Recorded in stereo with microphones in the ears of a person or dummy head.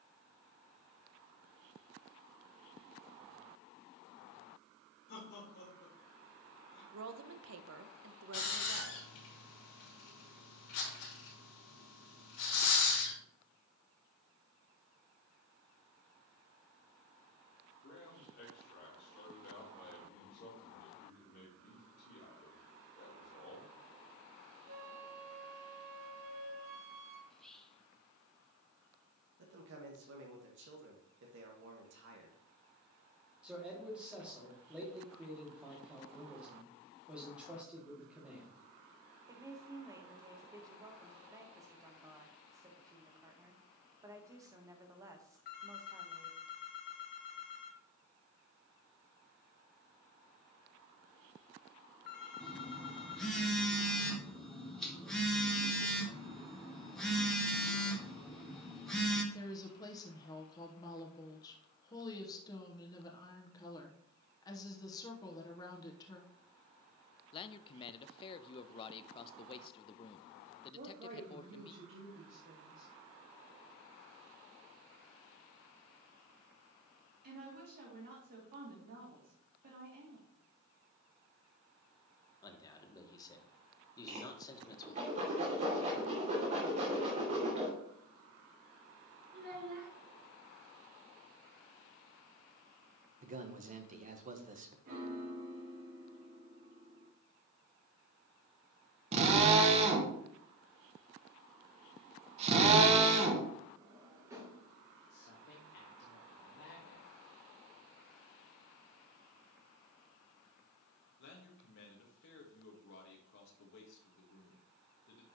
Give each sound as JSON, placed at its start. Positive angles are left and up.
{"t": 5.1, "sound": "laughter", "side_deg": 60, "distance_m": 3.5}
{"t": 6.9, "sound": "a woman speaking", "side_deg": -80, "distance_m": 0.8}
{"t": 8.3, "sound": "a hiss", "side_deg": 85, "distance_m": 3.0}
{"t": 17.8, "sound": "a man speaking", "side_deg": 60, "distance_m": 3.5}
{"t": 24.7, "sound": "a flute", "side_deg": -70, "distance_m": 2.5}
{"t": 27.3, "sound": "whispering", "side_deg": 5, "distance_m": 0.8}
{"t": 29.4, "sound": "a man speaking", "side_deg": -65, "distance_m": 1.5}
{"t": 33.4, "sound": "a man speaking", "side_deg": -5, "distance_m": 2.5}
{"t": 39.3, "sound": "a woman speaking", "side_deg": -15, "distance_m": 1.2}
{"t": 45.5, "sound": "a phone ringing", "side_deg": 55, "distance_m": 1.3}
{"t": 52.4, "sound": "a phone buzzing", "side_deg": 5, "distance_m": 1.3}
{"t": 59.3, "sound": "a woman speaking", "side_deg": 25, "distance_m": 1.0}
{"t": 67.3, "sound": "a man speaking", "side_deg": 25, "distance_m": 0.5}
{"t": 70.7, "sound": "a woman speaking", "side_deg": -45, "distance_m": 1.5}
{"t": 77.2, "sound": "a woman speaking", "side_deg": -55, "distance_m": 3.0}
{"t": 82.4, "sound": "a man speaking", "side_deg": 20, "distance_m": 1.5}
{"t": 84.1, "sound": "a whoosh", "side_deg": -40, "distance_m": 2.5}
{"t": 89.3, "sound": "a child speaking", "side_deg": -50, "distance_m": 1.9}
{"t": 93.2, "sound": "a man speaking", "side_deg": -40, "distance_m": 1.1}
{"t": 94.8, "sound": "a piano", "side_deg": -50, "distance_m": 1.6}
{"t": 99.1, "sound": "a drill", "side_deg": -35, "distance_m": 1.5}
{"t": 103.8, "sound": "a drawer", "side_deg": -15, "distance_m": 2.0}
{"t": 105.1, "sound": "a man speaking", "side_deg": 65, "distance_m": 1.5}
{"t": 111.2, "sound": "a man speaking", "side_deg": 75, "distance_m": 1.5}